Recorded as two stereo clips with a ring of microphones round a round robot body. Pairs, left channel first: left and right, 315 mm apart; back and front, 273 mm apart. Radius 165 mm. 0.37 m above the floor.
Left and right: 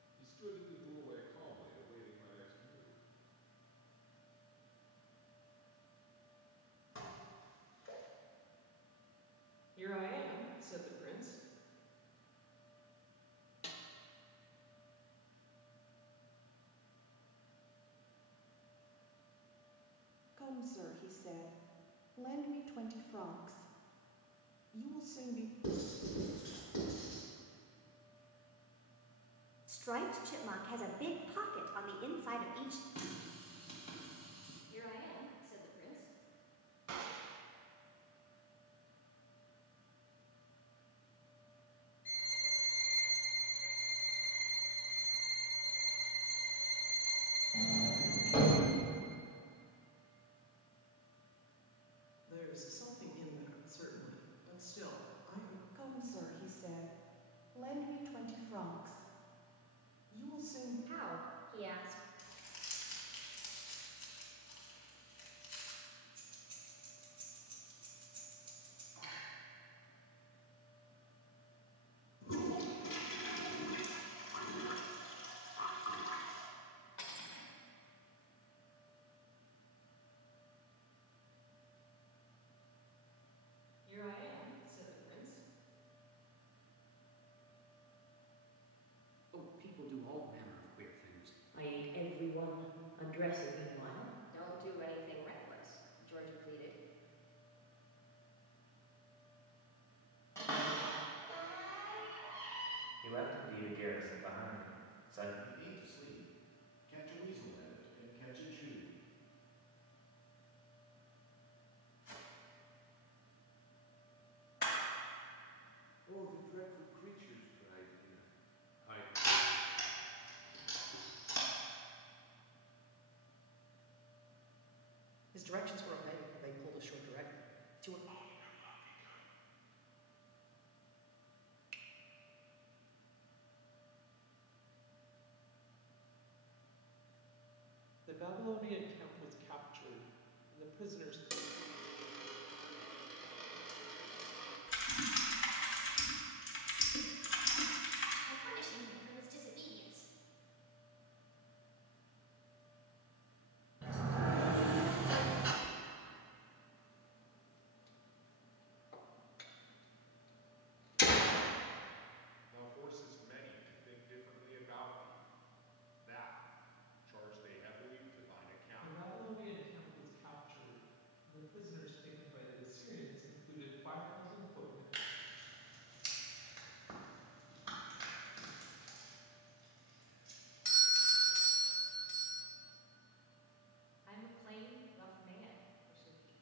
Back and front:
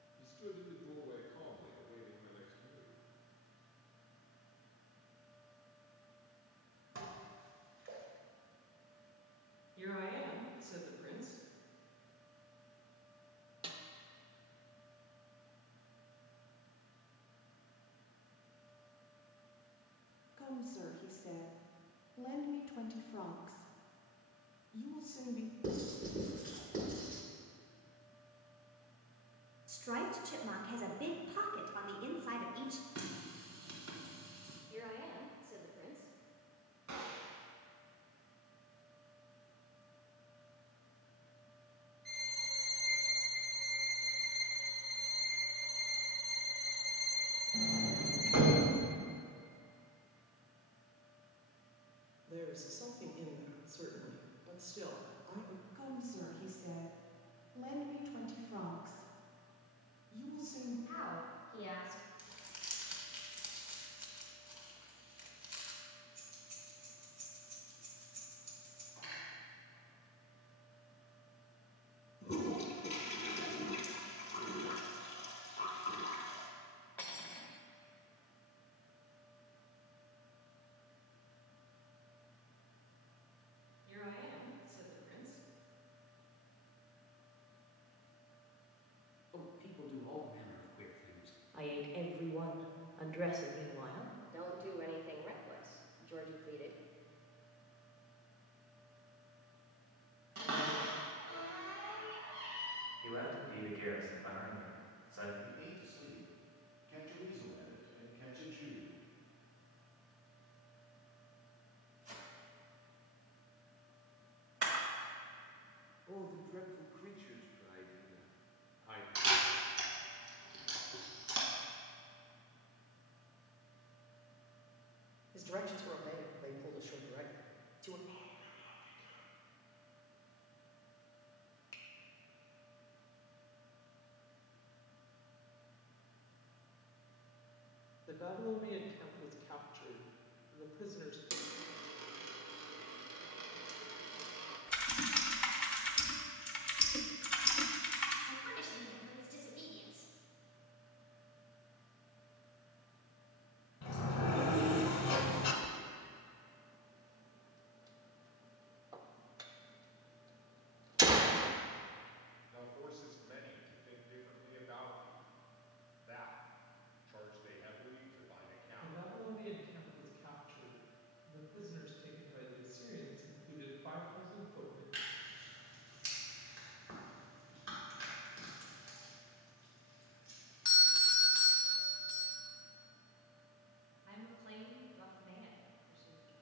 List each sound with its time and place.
0.2 s a man speaking: 145° left, 1.5 m
7.0 s dishes clattering: 40° left, 1.2 m
9.8 s a woman speaking: 5° right, 1.5 m
13.6 s a snare drum: 45° left, 0.6 m
20.4 s a woman speaking: 155° left, 0.8 m
25.6 s writing: 60° left, 2 m
29.7 s a woman speaking: 10° right, 0.9 m
33.0 s a running tap: 25° left, 1.3 m
34.7 s a woman speaking: 75° left, 0.9 m
36.9 s a gunshot: 45° right, 0.5 m
42.0 s a violin: 75° left, 2 m
47.5 s a sliding door: 20° left, 1.5 m
52.3 s a woman speaking: 60° left, 1.3 m
55.8 s a woman speaking: 15° right, 1.5 m
60.9 s a woman speaking: 155° right, 1.1 m
62.2 s crumpling: 85° left, 1.5 m
66.2 s keys jangling: 15° right, 1.4 m
69.0 s cutlery clinking: 35° right, 2.5 m
72.2 s a toilet flushing: 125° left, 1.1 m
77.0 s cutlery clinking: 100° left, 0.9 m
83.9 s a woman speaking: 20° left, 2 m
89.3 s a man speaking: 125° right, 1.0 m
91.5 s a woman speaking: 85° left, 1.2 m
94.3 s a woman speaking: 80° left, 1.4 m
100.3 s a cupboard door: 10° left, 1.7 m
103.0 s a man speaking: 15° right, 2 m
105.4 s a man speaking: 35° left, 2.5 m
112.0 s a whoosh: 65° left, 1.9 m
114.6 s a camera shutter: 30° left, 1.4 m
116.1 s a man speaking: 80° left, 1.1 m
119.2 s a camera shutter: 10° left, 1.6 m
125.3 s a man speaking: 65° right, 0.9 m
128.1 s whispering: 160° right, 1.1 m
131.7 s a finger snap: 115° right, 0.7 m
138.1 s a woman speaking: 120° right, 0.8 m
141.3 s a dropped coin: 5° left, 0.8 m
144.7 s typing on a keyboard: 95° left, 0.9 m
148.2 s a woman speaking: 35° right, 2.0 m
153.8 s a sliding door: 175° right, 0.8 m
155.6 s a door slam: 65° left, 0.6 m
162.5 s a man speaking: 60° right, 1.2 m
168.8 s a woman speaking: 40° left, 1.7 m
174.9 s tearing paper: 20° right, 1.9 m
180.7 s a doorbell: 135° left, 1.3 m
184.1 s a woman speaking: 5° left, 1.6 m